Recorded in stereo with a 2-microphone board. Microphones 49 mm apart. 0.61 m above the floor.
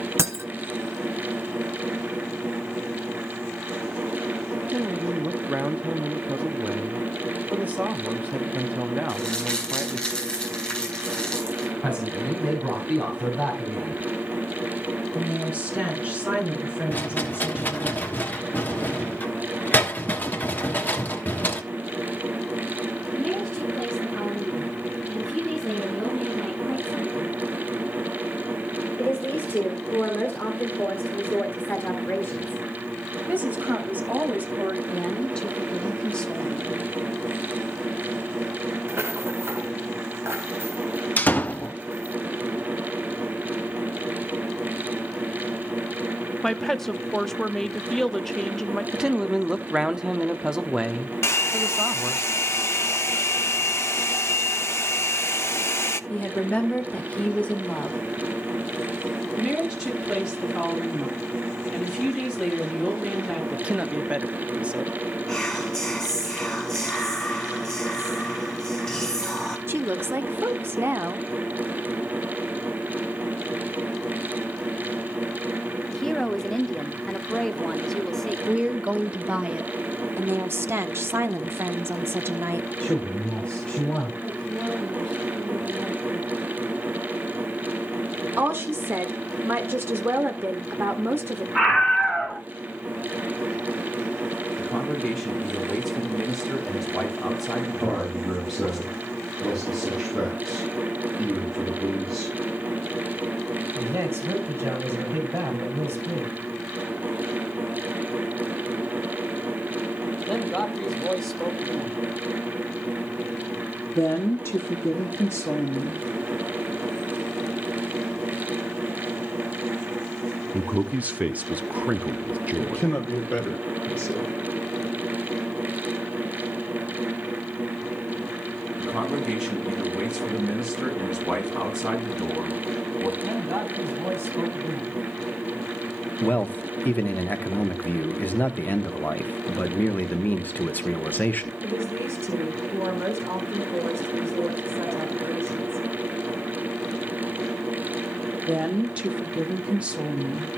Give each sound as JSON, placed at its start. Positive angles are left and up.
{"t": 0.2, "sound": "breaking glass", "side_deg": -55, "distance_m": 1.2}
{"t": 4.6, "sound": "a man speaking", "side_deg": -30, "distance_m": 0.8}
{"t": 9.1, "sound": "crumpling", "side_deg": 15, "distance_m": 5.0}
{"t": 11.8, "sound": "a man speaking", "side_deg": -25, "distance_m": 4.5}
{"t": 15.1, "sound": "a woman speaking", "side_deg": -25, "distance_m": 6.5}
{"t": 16.9, "sound": "a rattle", "side_deg": 40, "distance_m": 1.3}
{"t": 23.1, "sound": "a woman speaking", "side_deg": 10, "distance_m": 9.0}
{"t": 29.0, "sound": "a woman speaking", "side_deg": 30, "distance_m": 2.5}
{"t": 33.3, "sound": "a woman speaking", "side_deg": -35, "distance_m": 3.0}
{"t": 34.9, "sound": "a woman speaking", "side_deg": 20, "distance_m": 1.8}
{"t": 38.9, "sound": "a rattle", "side_deg": -55, "distance_m": 2.0}
{"t": 41.2, "sound": "a door slam", "side_deg": 35, "distance_m": 0.8}
{"t": 46.4, "sound": "a woman speaking", "side_deg": 10, "distance_m": 0.7}
{"t": 48.9, "sound": "a man speaking", "side_deg": -15, "distance_m": 0.9}
{"t": 51.2, "sound": "a hair dryer", "side_deg": 55, "distance_m": 0.7}
{"t": 56.1, "sound": "a woman speaking", "side_deg": 30, "distance_m": 2.0}
{"t": 59.3, "sound": "a woman speaking", "side_deg": -10, "distance_m": 8.0}
{"t": 63.5, "sound": "a man speaking", "side_deg": -25, "distance_m": 0.7}
{"t": 65.3, "sound": "whispering", "side_deg": 15, "distance_m": 1.1}
{"t": 69.7, "sound": "a woman speaking", "side_deg": -50, "distance_m": 1.1}
{"t": 75.9, "sound": "a woman speaking", "side_deg": 10, "distance_m": 0.9}
{"t": 78.5, "sound": "a woman speaking", "side_deg": -25, "distance_m": 0.8}
{"t": 80.2, "sound": "a woman speaking", "side_deg": -50, "distance_m": 0.9}
{"t": 82.8, "sound": "a man speaking", "side_deg": 25, "distance_m": 3.0}
{"t": 84.2, "sound": "a woman speaking", "side_deg": 10, "distance_m": 5.0}
{"t": 88.4, "sound": "a woman speaking", "side_deg": -45, "distance_m": 1.4}
{"t": 91.5, "sound": "a scream", "side_deg": 0, "distance_m": 4.5}
{"t": 94.6, "sound": "a man speaking", "side_deg": 0, "distance_m": 1.6}
{"t": 97.8, "sound": "a man speaking", "side_deg": -5, "distance_m": 4.5}
{"t": 103.8, "sound": "a man speaking", "side_deg": -50, "distance_m": 4.5}
{"t": 110.3, "sound": "a man speaking", "side_deg": 10, "distance_m": 3.0}
{"t": 114.0, "sound": "a woman speaking", "side_deg": 50, "distance_m": 1.5}
{"t": 120.5, "sound": "a man speaking", "side_deg": -30, "distance_m": 0.8}
{"t": 122.6, "sound": "a man speaking", "side_deg": 30, "distance_m": 1.1}
{"t": 128.8, "sound": "a man speaking", "side_deg": -10, "distance_m": 6.0}
{"t": 133.2, "sound": "a man speaking", "side_deg": -50, "distance_m": 5.0}
{"t": 136.2, "sound": "a man speaking", "side_deg": 35, "distance_m": 1.0}
{"t": 141.6, "sound": "a woman speaking", "side_deg": -70, "distance_m": 2.5}
{"t": 148.5, "sound": "a woman speaking", "side_deg": -25, "distance_m": 1.3}